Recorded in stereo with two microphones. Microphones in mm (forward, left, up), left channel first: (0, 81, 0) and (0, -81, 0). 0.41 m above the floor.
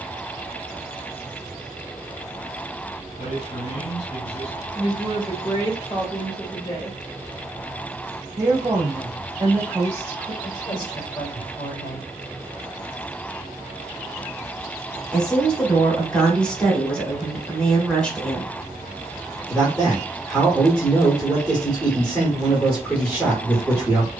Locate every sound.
3.2 s a man speaking: 40° left (ahead or behind), 1.9 m
4.8 s a woman speaking: 30° left (ahead or behind), 1.5 m
8.4 s a woman speaking: 20° right (ahead or behind), 1.0 m
10.4 s a woman speaking: 30° left (ahead or behind), 1.9 m
15.1 s a woman speaking: 5° left (ahead or behind), 1.1 m
19.5 s a man speaking: 5° left (ahead or behind), 1.1 m